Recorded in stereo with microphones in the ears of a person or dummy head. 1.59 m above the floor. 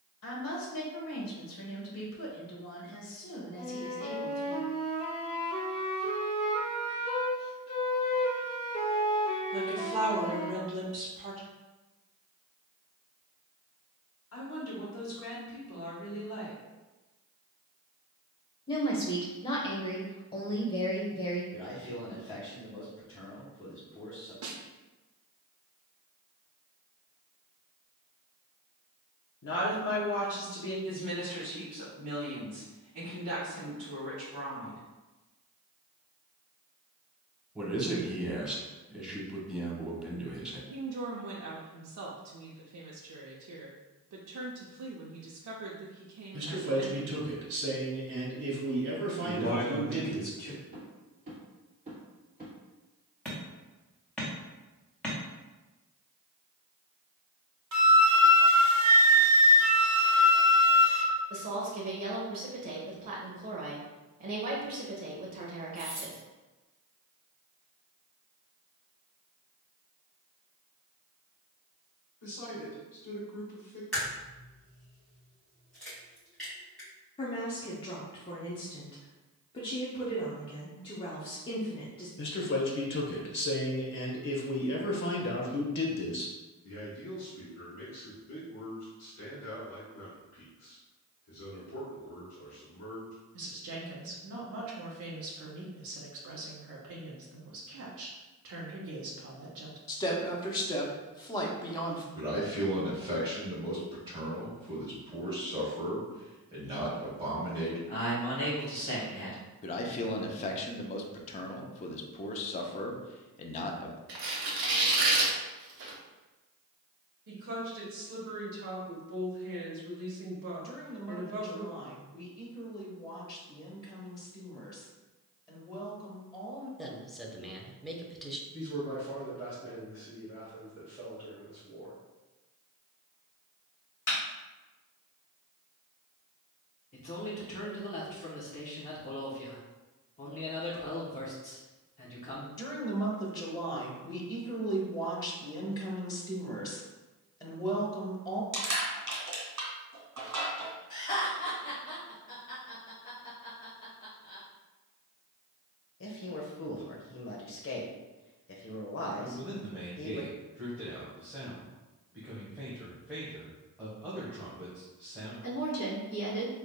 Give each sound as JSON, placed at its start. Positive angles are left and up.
{"t": 0.2, "sound": "a woman speaking", "side_deg": 80, "distance_m": 1.3}
{"t": 3.6, "sound": "a flute", "side_deg": 25, "distance_m": 0.8}
{"t": 9.5, "sound": "a woman speaking", "side_deg": -35, "distance_m": 1.1}
{"t": 14.3, "sound": "a woman speaking", "side_deg": 70, "distance_m": 1.2}
{"t": 18.7, "sound": "a woman speaking", "side_deg": 25, "distance_m": 0.7}
{"t": 21.5, "sound": "a man speaking", "side_deg": 20, "distance_m": 1.0}
{"t": 24.4, "sound": "a snare drum", "side_deg": -75, "distance_m": 0.6}
{"t": 29.4, "sound": "a woman speaking", "side_deg": 45, "distance_m": 0.7}
{"t": 30.8, "sound": "a woman speaking", "side_deg": -30, "distance_m": 1.6}
{"t": 37.5, "sound": "a man speaking", "side_deg": -5, "distance_m": 1.0}
{"t": 40.7, "sound": "a woman speaking", "side_deg": -85, "distance_m": 0.6}
{"t": 46.3, "sound": "a man speaking", "side_deg": -85, "distance_m": 1.6}
{"t": 49.2, "sound": "a man speaking", "side_deg": 45, "distance_m": 2.0}
{"t": 50.7, "sound": "footsteps", "side_deg": -35, "distance_m": 1.8}
{"t": 53.2, "sound": "hammering", "side_deg": 5, "distance_m": 0.9}
{"t": 57.7, "sound": "a flute", "side_deg": -75, "distance_m": 0.6}
{"t": 61.3, "sound": "a woman speaking", "side_deg": -40, "distance_m": 0.9}
{"t": 65.8, "sound": "keys jangling", "side_deg": -35, "distance_m": 1.8}
{"t": 72.2, "sound": "a woman speaking", "side_deg": 50, "distance_m": 1.5}
{"t": 73.9, "sound": "a crack", "side_deg": 5, "distance_m": 1.9}
{"t": 77.2, "sound": "a woman speaking", "side_deg": 20, "distance_m": 0.5}
{"t": 82.2, "sound": "a man speaking", "side_deg": 55, "distance_m": 0.7}
{"t": 86.6, "sound": "a man speaking", "side_deg": 75, "distance_m": 1.2}
{"t": 93.3, "sound": "a woman speaking", "side_deg": -60, "distance_m": 0.8}
{"t": 99.9, "sound": "a woman speaking", "side_deg": 20, "distance_m": 0.7}
{"t": 102.2, "sound": "a man speaking", "side_deg": -25, "distance_m": 1.9}
{"t": 107.9, "sound": "a man speaking", "side_deg": 35, "distance_m": 1.6}
{"t": 109.6, "sound": "a man speaking", "side_deg": 35, "distance_m": 0.6}
{"t": 114.1, "sound": "tearing paper", "side_deg": -55, "distance_m": 0.8}
{"t": 117.3, "sound": "a woman speaking", "side_deg": -60, "distance_m": 1.3}
{"t": 120.6, "sound": "a woman speaking", "side_deg": 20, "distance_m": 1.0}
{"t": 126.8, "sound": "a man speaking", "side_deg": 0, "distance_m": 0.7}
{"t": 128.5, "sound": "a man speaking", "side_deg": -10, "distance_m": 1.9}
{"t": 134.1, "sound": "a clap", "side_deg": 50, "distance_m": 1.6}
{"t": 136.9, "sound": "a man speaking", "side_deg": 35, "distance_m": 0.9}
{"t": 142.6, "sound": "a woman speaking", "side_deg": 20, "distance_m": 1.0}
{"t": 148.5, "sound": "crushing", "side_deg": -85, "distance_m": 1.8}
{"t": 150.9, "sound": "laughter", "side_deg": 30, "distance_m": 1.1}
{"t": 156.0, "sound": "a man speaking", "side_deg": 60, "distance_m": 0.8}
{"t": 159.2, "sound": "a man speaking", "side_deg": -10, "distance_m": 1.0}
{"t": 165.4, "sound": "a woman speaking", "side_deg": 70, "distance_m": 1.4}